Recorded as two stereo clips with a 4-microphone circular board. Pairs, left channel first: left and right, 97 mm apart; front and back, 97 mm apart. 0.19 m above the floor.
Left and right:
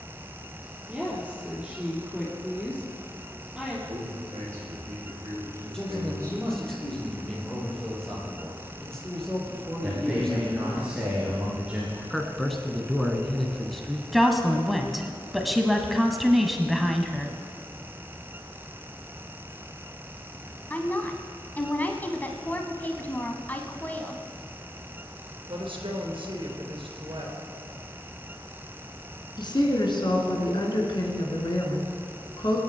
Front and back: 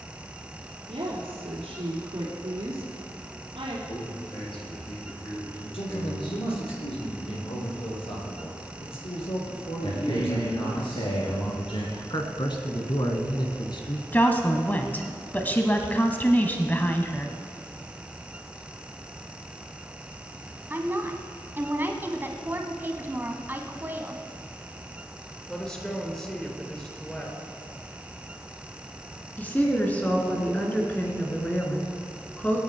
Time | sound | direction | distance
0.9 | a woman speaking | straight behind | 3.5 m
3.9 | a man speaking | 35° right | 6.5 m
5.7 | a man speaking | 5° left | 4.5 m
9.8 | a man speaking | 15° right | 3 m
12.1 | a man speaking | 5° left | 1.7 m
14.1 | a woman speaking | straight ahead | 1.0 m
20.7 | a woman speaking | 140° left | 1.1 m
25.5 | a man speaking | 80° right | 3.5 m
29.4 | a woman speaking | 70° left | 2.5 m